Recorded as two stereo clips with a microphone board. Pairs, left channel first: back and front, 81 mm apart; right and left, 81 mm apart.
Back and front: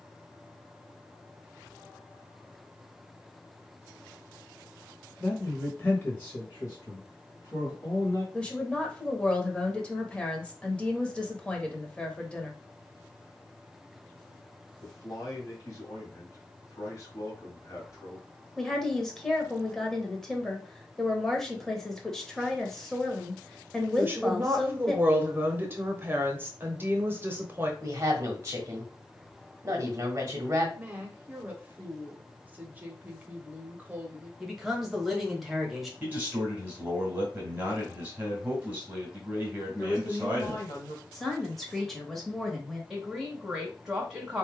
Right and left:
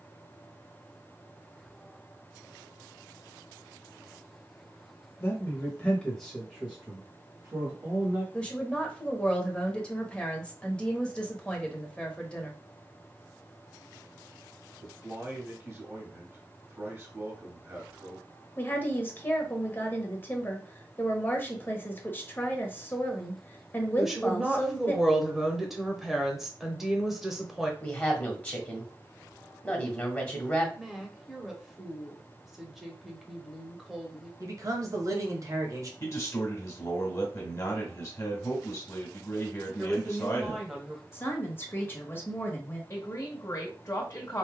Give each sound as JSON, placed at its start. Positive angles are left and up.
{"t": 5.2, "sound": "a man speaking", "azimuth_deg": -110, "distance_m": 1.0}
{"t": 8.3, "sound": "a woman speaking", "azimuth_deg": -140, "distance_m": 0.9}
{"t": 14.8, "sound": "a man speaking", "azimuth_deg": 145, "distance_m": 1.6}
{"t": 18.6, "sound": "a woman speaking", "azimuth_deg": -105, "distance_m": 0.9}
{"t": 24.0, "sound": "a woman speaking", "azimuth_deg": 10, "distance_m": 0.9}
{"t": 27.8, "sound": "a woman speaking", "azimuth_deg": -35, "distance_m": 1.4}
{"t": 30.8, "sound": "a woman speaking", "azimuth_deg": 10, "distance_m": 0.9}
{"t": 34.4, "sound": "a man speaking", "azimuth_deg": 90, "distance_m": 1.3}
{"t": 36.0, "sound": "a man speaking", "azimuth_deg": -60, "distance_m": 1.7}
{"t": 39.8, "sound": "a woman speaking", "azimuth_deg": 180, "distance_m": 1.4}
{"t": 41.1, "sound": "a woman speaking", "azimuth_deg": -95, "distance_m": 1.2}
{"t": 42.9, "sound": "a woman speaking", "azimuth_deg": -85, "distance_m": 1.3}